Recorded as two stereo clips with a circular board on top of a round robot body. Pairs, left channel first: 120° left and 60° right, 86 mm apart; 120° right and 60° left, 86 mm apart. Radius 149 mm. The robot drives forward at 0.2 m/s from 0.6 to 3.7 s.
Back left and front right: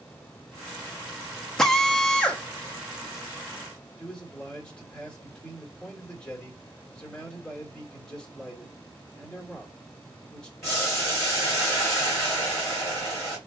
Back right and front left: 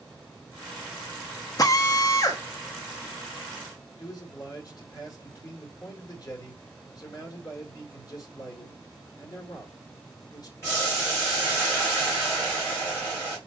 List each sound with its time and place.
1.6 s a drill: 155° right, 0.8 m; by 2.4 s 160° right, 0.9 m
4.0 s a man speaking: 160° right, 1.6 m
10.6 s boiling: straight behind, 0.9 m